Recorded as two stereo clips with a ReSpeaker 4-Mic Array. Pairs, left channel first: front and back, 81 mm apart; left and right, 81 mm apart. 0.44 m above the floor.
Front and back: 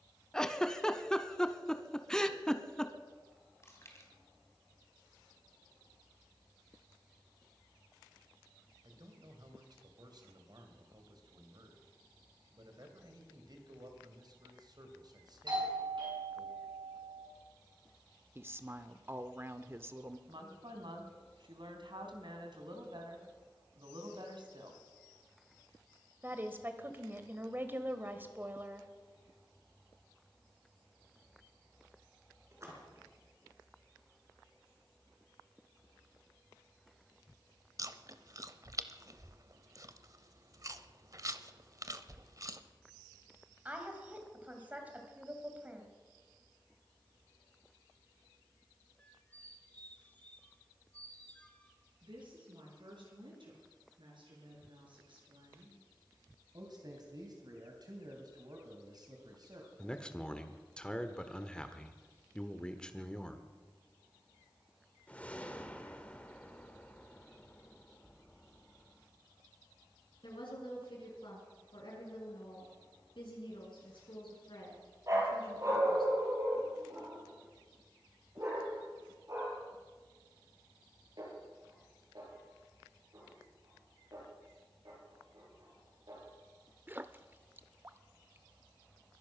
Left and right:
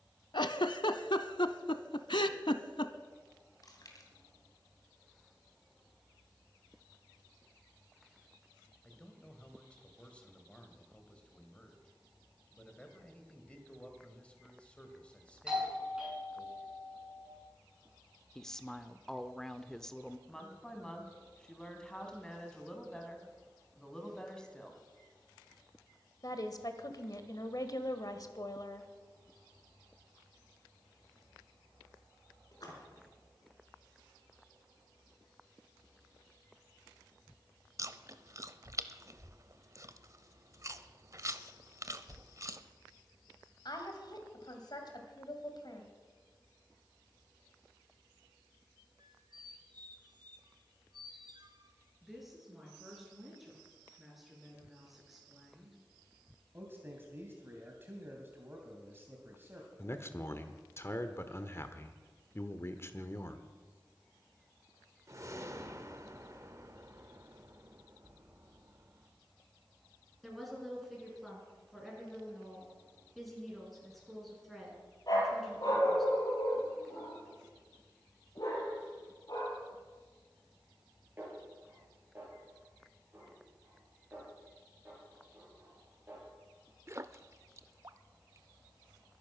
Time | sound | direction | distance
0.3 | a giggle | 80° left | 0.7 m
3.6 | chewing | 55° left | 2.5 m
8.8 | a man speaking | 165° left | 2.5 m
15.5 | a doorbell | 170° right | 6.5 m
18.4 | a woman speaking | 165° left | 0.8 m
20.3 | a woman speaking | 170° left | 2.5 m
26.2 | a woman speaking | 120° left | 1.5 m
32.5 | a splash | 125° left | 4 m
37.8 | chewing | 135° right | 0.7 m
43.6 | a woman speaking | 110° left | 2.5 m
49.0 | a squeak | 70° right | 1.6 m
52.0 | a woman speaking | straight behind | 6 m
56.5 | a man speaking | 150° right | 2.5 m
59.8 | a man speaking | 70° left | 1.1 m
65.1 | a whoosh | 65° right | 1.2 m
70.2 | a woman speaking | straight ahead | 6.5 m
75.1 | a dog barking | 130° left | 4 m
81.2 | a snare drum | 160° right | 9.5 m
86.9 | a splash | 125° right | 0.6 m